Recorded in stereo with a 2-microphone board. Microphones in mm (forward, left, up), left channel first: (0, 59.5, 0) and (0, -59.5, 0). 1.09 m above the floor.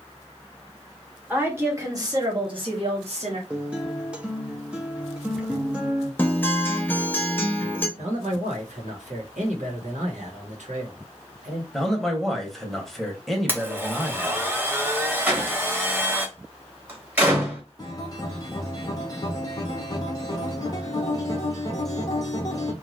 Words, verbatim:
I'd give considerable to see the old sinner. Found that my wife had not fared any better than I had on the trail. And found that my wife had not fared any better than I had.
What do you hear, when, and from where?
1.3 s a woman speaking: 15° right (ahead or behind), 1.3 m; by 3.4 s 65° right (ahead or behind), 1.4 m
3.5 s a guitar: 10° right (ahead or behind), 0.7 m
6.2 s a guitar: 15° left (ahead or behind), 0.7 m
8.0 s a man speaking: 80° right, 1.3 m
11.7 s a man speaking: centre (ahead or behind), 1.0 m
13.5 s a blender: 15° right (ahead or behind), 0.8 m
15.3 s a door slam: 15° right (ahead or behind), 1.0 m
17.8 s a guitar: 30° left (ahead or behind), 0.9 m